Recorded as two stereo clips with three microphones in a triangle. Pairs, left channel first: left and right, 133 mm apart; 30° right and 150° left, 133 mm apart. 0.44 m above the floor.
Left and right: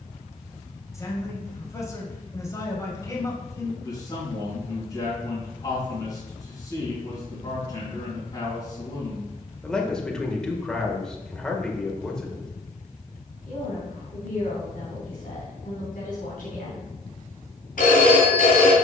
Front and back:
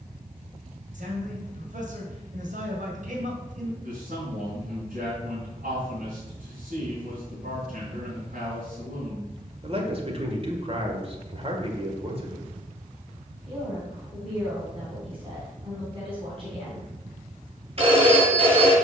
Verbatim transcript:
Exactly. The professor in the Zayavite came up in... The someone whom Jack went oftenest to see was the bartender in the palace saloon. The likeness between the two crimes can hardly be a coincidence. You're a queer old devil, he said, and looked at his watch again.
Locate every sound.
0.9 s a man speaking: 155° left, 2.5 m
3.8 s a man speaking: 140° left, 3 m
9.6 s a man speaking: 175° left, 1.6 m
13.4 s a woman speaking: 100° left, 3 m
17.8 s a phone ringing: 105° left, 2.5 m